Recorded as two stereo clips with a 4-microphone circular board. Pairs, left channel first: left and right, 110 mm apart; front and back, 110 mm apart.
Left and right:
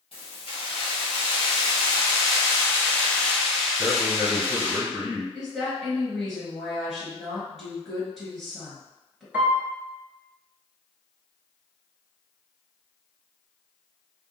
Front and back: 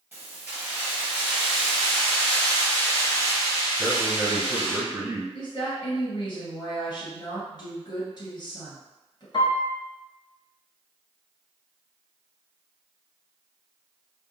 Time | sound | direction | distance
0.1 | keys jangling | 110° left | 1.7 m
3.8 | a man speaking | 125° right | 1.4 m
5.3 | a woman speaking | straight ahead | 1.9 m
9.3 | a piano | 20° right | 1.1 m